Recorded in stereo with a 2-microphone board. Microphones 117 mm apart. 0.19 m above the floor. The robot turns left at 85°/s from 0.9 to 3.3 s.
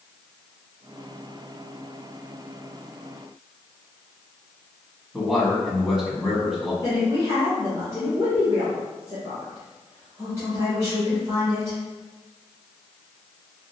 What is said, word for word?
The water in the western rivers along Then if we had the London, it would be real, said Robert. Oh, don't I wish we could find it!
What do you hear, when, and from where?
5.1 s a man speaking: centre (ahead or behind), 1.2 m
6.8 s a woman speaking: 25° right (ahead or behind), 1.8 m